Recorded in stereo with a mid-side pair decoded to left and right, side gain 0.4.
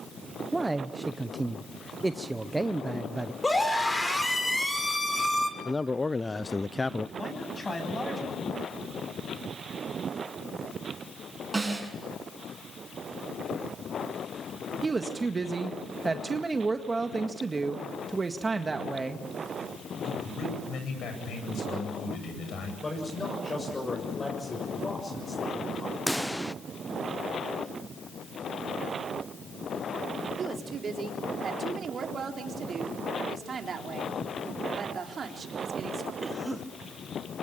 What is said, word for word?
Why, she continued, it's your game bag, buddy. A number organized in the Capitol. Why not try the large one? He was too busy, had too many worthwhile things to do, to waste time that way. Many back payments are included in the time. But it's not just a reflexive process. He was too busy, had too many worthwhile things to do, to waste time that way. But the hunch was getting stronger.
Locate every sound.
0.5 s a man speaking: 25° right, 0.9 m
3.4 s a scream: 10° left, 5.5 m
5.7 s a man speaking: 20° left, 0.5 m
7.2 s a man speaking: 25° left, 9.5 m
11.5 s a snare drum: 20° right, 7 m
14.8 s a woman speaking: 35° right, 1.7 m
20.0 s a man speaking: 70° left, 9.5 m
22.8 s a man speaking: 25° left, 7 m
26.1 s a pop: straight ahead, 0.7 m
30.4 s a woman speaking: 55° right, 3.5 m
36.2 s a cough: 25° right, 3.5 m